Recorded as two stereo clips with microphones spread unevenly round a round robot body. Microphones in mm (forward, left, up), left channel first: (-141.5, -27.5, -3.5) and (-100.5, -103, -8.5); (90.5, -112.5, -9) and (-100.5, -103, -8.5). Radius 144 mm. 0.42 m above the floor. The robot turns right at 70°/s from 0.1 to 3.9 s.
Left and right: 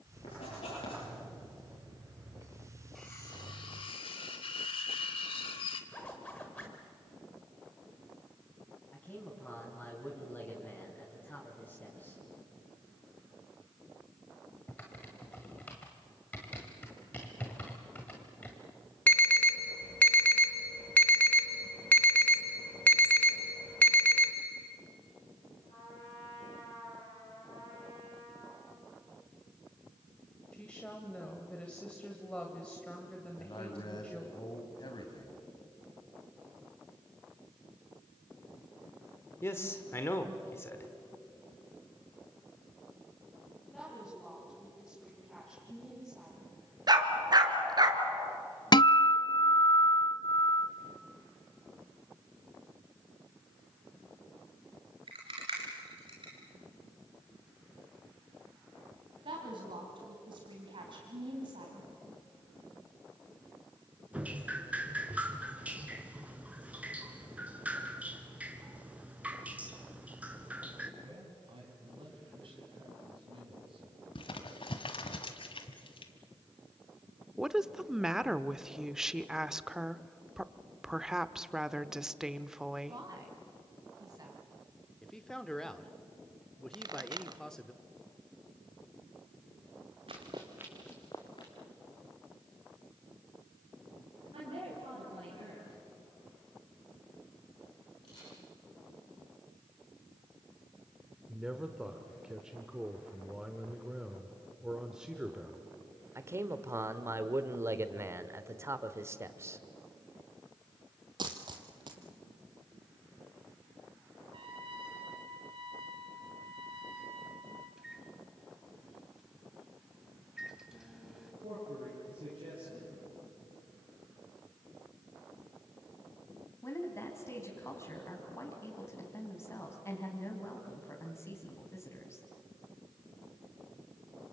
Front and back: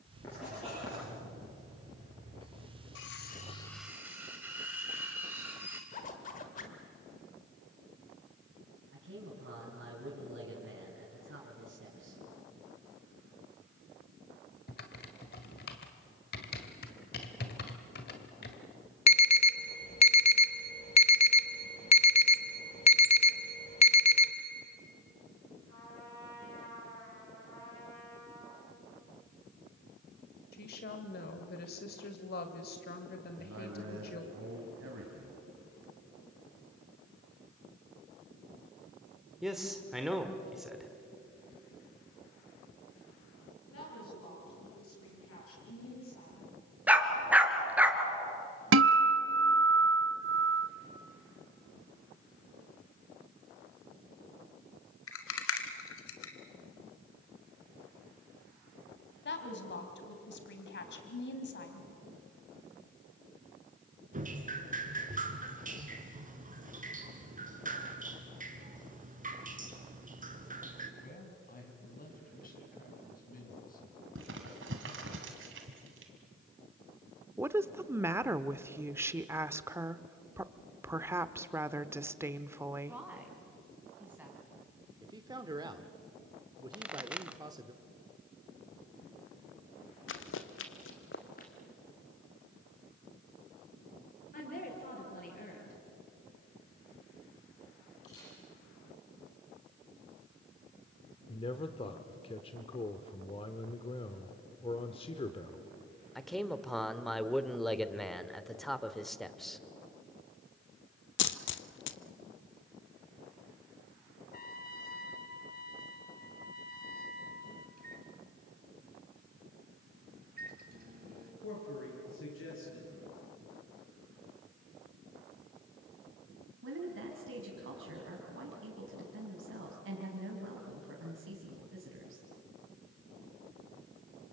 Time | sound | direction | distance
0.2 | writing | 75° left | 9.5 m
3.0 | cutlery clinking | 30° left | 0.9 m
5.9 | a zipper | 40° left | 1.3 m
8.9 | a man speaking | 170° right | 5 m
14.7 | typing on a keyboard | 40° left | 1.4 m
19.1 | an alarm | 45° left | 0.5 m
25.7 | a trumpet | 55° left | 10 m
30.5 | a woman speaking | 35° left | 1.8 m
33.4 | a man speaking | 150° left | 2.5 m
39.4 | a man speaking | 90° left | 1.4 m
43.7 | a woman speaking | 30° left | 9 m
46.9 | a dog barking | 100° right | 2.5 m
48.7 | a guitar | 160° left | 0.7 m
55.1 | a rattle | 5° left | 2 m
59.2 | a woman speaking | 20° right | 3 m
64.1 | dripping | 135° right | 3 m
71.0 | a man speaking | 40° right | 4.5 m
74.2 | crumpling | 130° left | 1.7 m
77.4 | a woman speaking | 125° right | 0.8 m
82.9 | a woman speaking | 100° right | 3 m
85.0 | a man speaking | 160° right | 0.9 m
86.7 | a pop | 100° right | 1.0 m
90.1 | running footsteps | 10° right | 1.4 m
94.3 | a woman speaking | 45° right | 8 m
98.0 | a camera shutter | 50° left | 9 m
101.3 | a man speaking | 5° left | 1.0 m
106.2 | a man speaking | 90° right | 1.3 m
111.2 | a dropped coin | 10° right | 0.8 m
114.3 | a trumpet | 35° right | 3.5 m
117.8 | a microwave | 145° right | 2 m
121.4 | a man speaking | 5° right | 7.5 m
126.6 | a woman speaking | 175° left | 3.5 m